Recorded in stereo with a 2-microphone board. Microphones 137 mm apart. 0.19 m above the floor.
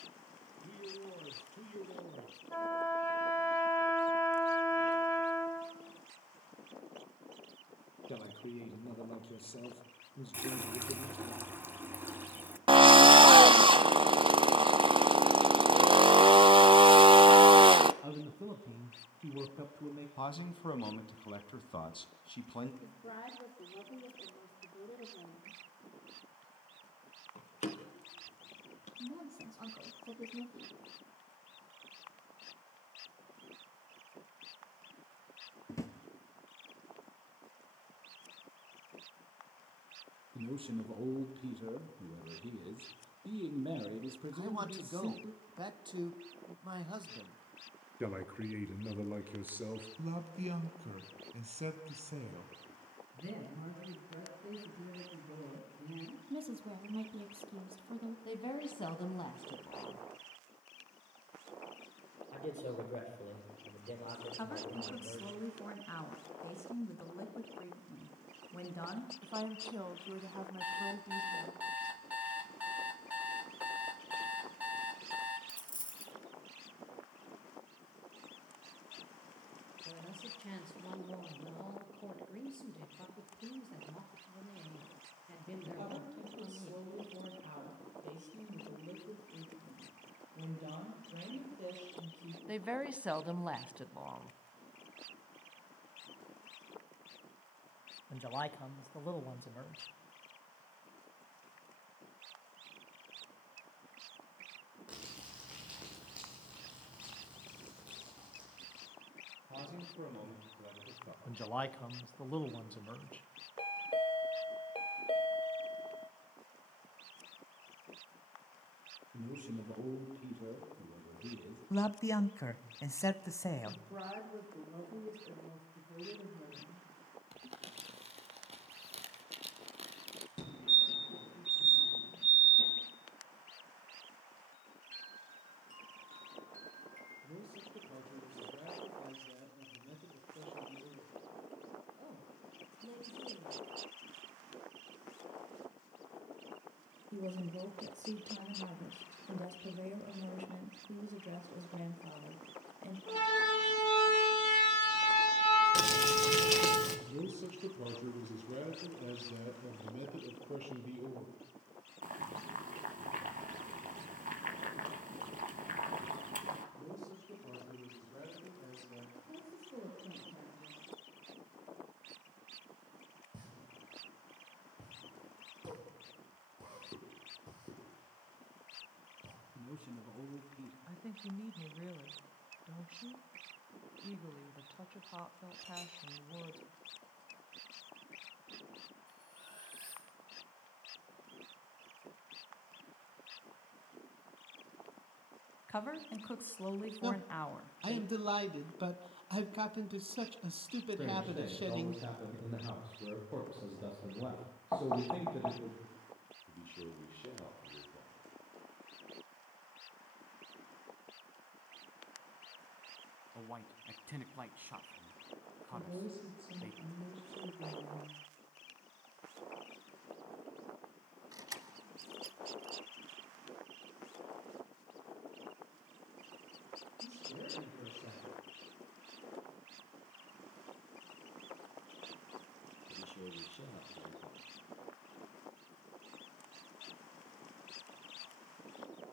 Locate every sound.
0.6 s a man speaking: 60° left (ahead or behind), 2 m
2.5 s a trumpet: 15° left (ahead or behind), 4 m
8.1 s a man speaking: 45° left (ahead or behind), 2.5 m
10.3 s a running tap: 15° right (ahead or behind), 0.7 m
12.7 s a drill: 40° right (ahead or behind), 0.6 m
18.0 s a man speaking: 20° right (ahead or behind), 1.7 m
20.2 s a man speaking: 40° left (ahead or behind), 1.5 m
22.8 s a woman speaking: 40° left (ahead or behind), 3 m
27.4 s a door slam: 60° left (ahead or behind), 2 m
29.0 s a woman speaking: 25° right (ahead or behind), 2.5 m
35.7 s a drawer: 25° left (ahead or behind), 1.1 m
40.4 s a man speaking: 40° right (ahead or behind), 2.5 m
44.3 s a man speaking: 35° right (ahead or behind), 1.4 m
48.0 s a man speaking: 15° right (ahead or behind), 2.5 m
50.0 s a man speaking: 55° right (ahead or behind), 2.5 m
53.1 s a man speaking: 80° right, 9.5 m
56.3 s a woman speaking: 45° right (ahead or behind), 1.6 m
58.2 s a woman speaking: 40° left (ahead or behind), 2.0 m
62.3 s a man speaking: 65° left (ahead or behind), 4.5 m
64.3 s a woman speaking: 20° left (ahead or behind), 2.5 m
69.2 s a woman speaking: 30° right (ahead or behind), 1.8 m
70.6 s an alarm clock: 10° right (ahead or behind), 2 m
75.5 s a dropped coin: 85° left, 1.5 m
79.8 s a man speaking: 5° left (ahead or behind), 3.5 m
85.7 s a woman speaking: 65° right (ahead or behind), 8 m
92.5 s a woman speaking: 10° right (ahead or behind), 1.0 m
98.1 s a man speaking: 15° left (ahead or behind), 1.1 m
104.9 s crumpling: 10° right (ahead or behind), 9 m
109.5 s a man speaking: 80° right, 7 m
111.2 s a man speaking: 10° left (ahead or behind), 1.2 m
113.6 s a chime: 40° left (ahead or behind), 1.1 m
119.1 s a man speaking: 75° right (ahead or behind), 6 m
121.7 s a man speaking: 20° left (ahead or behind), 1.0 m
123.6 s a woman speaking: 20° right (ahead or behind), 5.5 m
127.3 s crumpling: 50° right (ahead or behind), 1.8 m
130.4 s a fire alarm: 40° left (ahead or behind), 5.5 m
134.5 s a chime: 85° right, 6 m
137.2 s a man speaking: 45° right (ahead or behind), 5 m
142.0 s a woman speaking: 40° right (ahead or behind), 6.5 m
147.1 s a woman speaking: 65° right (ahead or behind), 3 m
153.1 s a siren: 35° left (ahead or behind), 7.5 m; by 156.8 s 40° left (ahead or behind), 10 m
155.8 s crumpling: centre (ahead or behind), 4 m
157.1 s a man speaking: 55° right (ahead or behind), 4.5 m
162.0 s boiling: 75° right (ahead or behind), 2 m
166.8 s a man speaking: 25° right (ahead or behind), 8.5 m
169.2 s a woman speaking: 25° right (ahead or behind), 6.5 m
173.3 s a pop: 35° right (ahead or behind), 7.5 m
179.6 s a man speaking: 10° right (ahead or behind), 1.7 m
180.9 s a woman speaking: 10° right (ahead or behind), 1.0 m
185.6 s a clink: 55° right (ahead or behind), 4 m
189.1 s cutlery clinking: 35° left (ahead or behind), 8 m
195.7 s a woman speaking: 15° left (ahead or behind), 1.3 m
197.0 s a man speaking: 45° right (ahead or behind), 1.3 m
201.0 s a man speaking: 10° right (ahead or behind), 5.5 m
204.7 s knocking: 20° left (ahead or behind), 0.9 m
206.5 s a man speaking: 15° left (ahead or behind), 6 m
213.3 s a man speaking: 15° right (ahead or behind), 1.2 m
215.7 s a woman speaking: 45° right (ahead or behind), 5.5 m
221.3 s keys jangling: 25° right (ahead or behind), 0.9 m
227.0 s a man speaking: 55° right (ahead or behind), 10 m
232.9 s a man speaking: 55° left (ahead or behind), 2.5 m